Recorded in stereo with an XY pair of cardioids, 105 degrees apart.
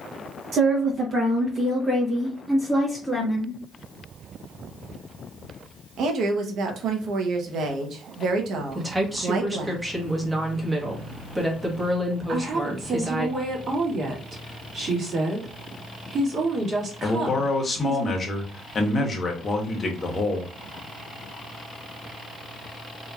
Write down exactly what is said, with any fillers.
Serve with a browned veal gravy and sliced lemon. Andrew was about twenty-four years of age, very tall. The typed superscription was non-committal, but at the Berlin postmark, his eye... I haven't sent him away at all yet, she said. He's only just come. I will borrow a small measure and measure it while you dig the hole.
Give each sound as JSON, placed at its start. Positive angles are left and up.
{"t": 0.5, "sound": "a woman speaking", "azimuth_deg": -65, "distance_m": 1.0}
{"t": 6.0, "sound": "a woman speaking", "azimuth_deg": -65, "distance_m": 0.9}
{"t": 8.8, "sound": "a woman speaking", "azimuth_deg": -10, "distance_m": 1.2}
{"t": 12.3, "sound": "a woman speaking", "azimuth_deg": -50, "distance_m": 1.7}
{"t": 17.0, "sound": "a man speaking", "azimuth_deg": 30, "distance_m": 1.1}